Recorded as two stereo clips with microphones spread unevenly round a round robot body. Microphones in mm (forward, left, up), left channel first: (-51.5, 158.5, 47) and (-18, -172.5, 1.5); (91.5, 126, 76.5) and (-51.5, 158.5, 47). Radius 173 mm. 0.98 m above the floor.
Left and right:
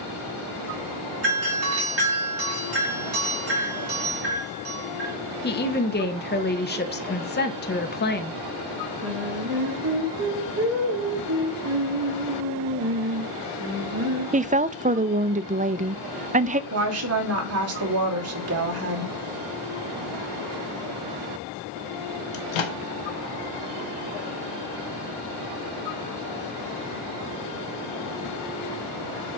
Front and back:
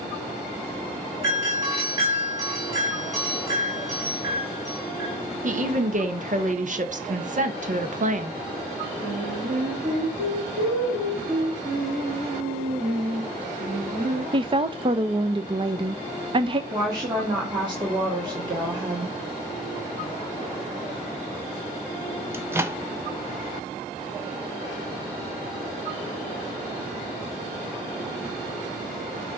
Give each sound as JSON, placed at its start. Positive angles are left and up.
{"t": 1.2, "sound": "a doorbell", "azimuth_deg": -125, "distance_m": 3.5}
{"t": 5.4, "sound": "a woman speaking", "azimuth_deg": 160, "distance_m": 1.4}
{"t": 9.0, "sound": "singing", "azimuth_deg": -135, "distance_m": 2.5}
{"t": 14.3, "sound": "a woman speaking", "azimuth_deg": -145, "distance_m": 0.5}
{"t": 16.7, "sound": "a woman speaking", "azimuth_deg": -125, "distance_m": 2.5}
{"t": 22.3, "sound": "a microwave", "azimuth_deg": 90, "distance_m": 1.3}